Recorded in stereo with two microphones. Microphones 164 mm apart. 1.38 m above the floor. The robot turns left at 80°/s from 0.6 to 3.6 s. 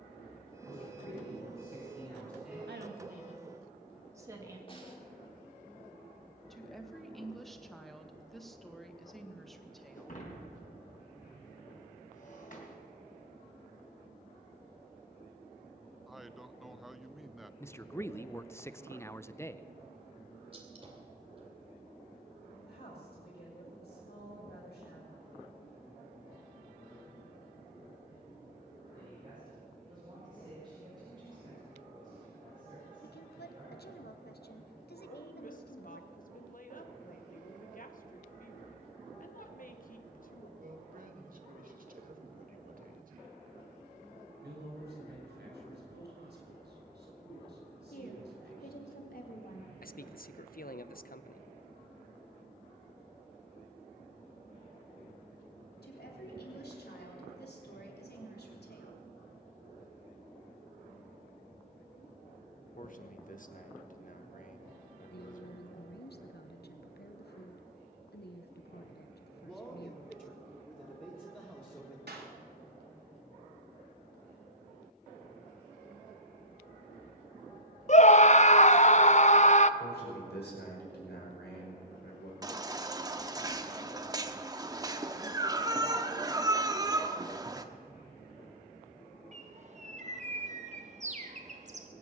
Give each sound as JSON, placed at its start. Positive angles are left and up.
{"t": 0.7, "sound": "a man speaking", "azimuth_deg": 140, "distance_m": 5.0}
{"t": 2.7, "sound": "a woman speaking", "azimuth_deg": -85, "distance_m": 2.5}
{"t": 4.7, "sound": "a snare drum", "side_deg": 30, "distance_m": 2.0}
{"t": 6.5, "sound": "a woman speaking", "side_deg": 0, "distance_m": 1.3}
{"t": 9.9, "sound": "breaking glass", "side_deg": 55, "distance_m": 3.5}
{"t": 16.1, "sound": "a man speaking", "side_deg": 0, "distance_m": 0.6}
{"t": 17.6, "sound": "a man speaking", "side_deg": 15, "distance_m": 0.5}
{"t": 20.5, "sound": "a gunshot", "side_deg": -35, "distance_m": 2.5}
{"t": 22.6, "sound": "a woman speaking", "side_deg": 80, "distance_m": 6.0}
{"t": 28.9, "sound": "a man speaking", "side_deg": -30, "distance_m": 4.5}
{"t": 33.0, "sound": "a woman speaking", "side_deg": 75, "distance_m": 1.1}
{"t": 35.1, "sound": "a woman speaking", "side_deg": 55, "distance_m": 1.3}
{"t": 40.6, "sound": "a man speaking", "side_deg": -55, "distance_m": 1.9}
{"t": 44.4, "sound": "a man speaking", "side_deg": -80, "distance_m": 6.5}
{"t": 47.9, "sound": "a woman speaking", "side_deg": 60, "distance_m": 2.5}
{"t": 49.8, "sound": "a man speaking", "side_deg": 60, "distance_m": 0.6}
{"t": 55.8, "sound": "a woman speaking", "side_deg": 80, "distance_m": 3.5}
{"t": 62.8, "sound": "a man speaking", "side_deg": 55, "distance_m": 1.2}
{"t": 65.1, "sound": "a woman speaking", "side_deg": 80, "distance_m": 0.7}
{"t": 69.4, "sound": "a man speaking", "side_deg": 10, "distance_m": 1.9}
{"t": 72.1, "sound": "a clap", "side_deg": -80, "distance_m": 3.0}
{"t": 77.9, "sound": "a scream", "side_deg": 45, "distance_m": 0.6}
{"t": 79.8, "sound": "a man speaking", "side_deg": 85, "distance_m": 5.5}
{"t": 82.4, "sound": "a baby crying", "side_deg": -20, "distance_m": 0.9}
{"t": 89.3, "sound": "a bird", "side_deg": -45, "distance_m": 1.5}